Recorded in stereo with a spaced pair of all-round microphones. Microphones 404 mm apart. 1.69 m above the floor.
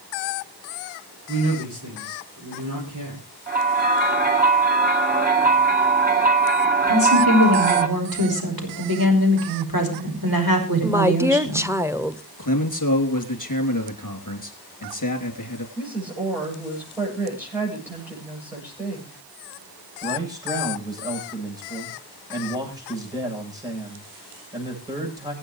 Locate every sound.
1.3 s a man speaking: 45° right (ahead or behind), 6 m
3.5 s a bell: 20° right (ahead or behind), 2.5 m
6.9 s a woman speaking: 60° right (ahead or behind), 5.5 m
10.8 s a woman speaking: 5° right (ahead or behind), 1.0 m
12.4 s a man speaking: 50° left (ahead or behind), 3.5 m
15.8 s a woman speaking: 5° right (ahead or behind), 8.5 m
20.0 s a man speaking: 10° right (ahead or behind), 9.5 m